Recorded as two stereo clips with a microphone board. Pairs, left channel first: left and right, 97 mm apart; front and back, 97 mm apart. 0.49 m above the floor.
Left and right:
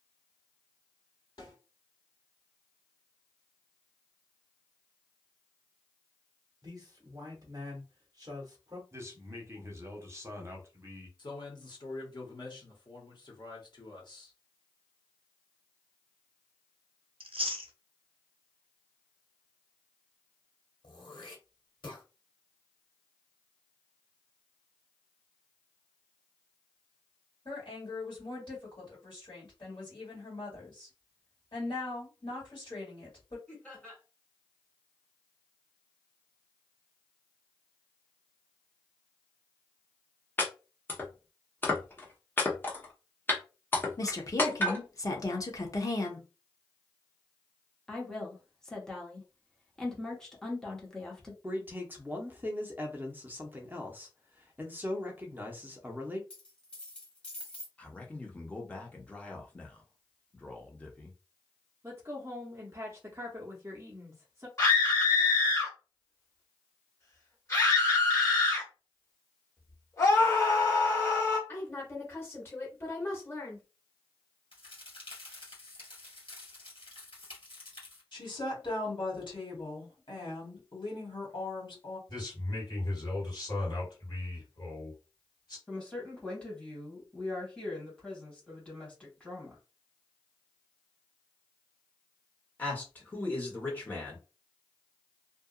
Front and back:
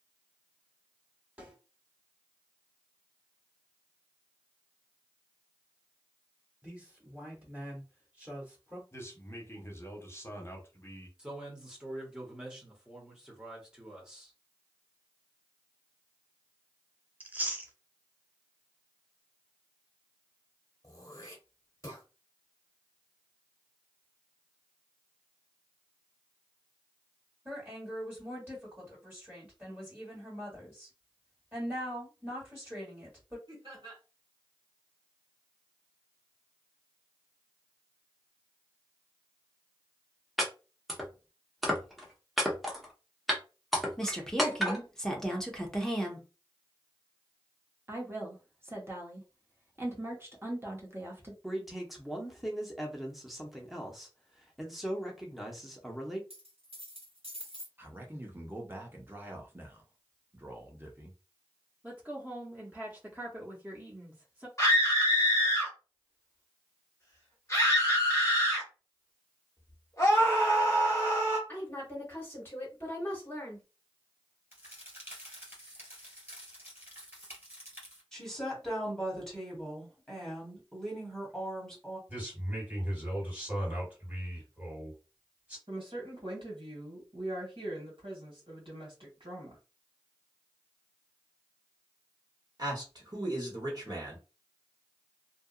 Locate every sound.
1.4 s a snare drum: 110° left, 2 m
6.6 s a man speaking: 115° right, 0.9 m
8.9 s a man speaking: 50° right, 0.8 m
11.2 s a man speaking: 100° left, 1.2 m
17.2 s chewing: 105° right, 0.5 m
20.8 s throat clearing: 55° left, 1.1 m
27.4 s a woman speaking: 110° left, 1.8 m
33.5 s laughter: 160° left, 2.0 m
40.4 s chopping: 90° left, 0.8 m
44.0 s a woman speaking: 80° left, 0.8 m
47.9 s a woman speaking: 165° left, 0.8 m
51.4 s a man speaking: 95° right, 0.7 m
56.3 s a dropped coin: 170° left, 1.7 m
57.8 s a man speaking: 145° left, 0.7 m
61.8 s a woman speaking: 120° right, 0.7 m
64.6 s a scream: 45° left, 1.1 m
71.5 s a woman speaking: 50° left, 1.3 m
74.5 s a crack: 115° left, 1.9 m
78.1 s a woman speaking: 85° left, 1.5 m
82.1 s a man speaking: 115° left, 2 m
85.7 s a woman speaking: 165° left, 1.9 m
92.6 s a man speaking: 155° left, 1.4 m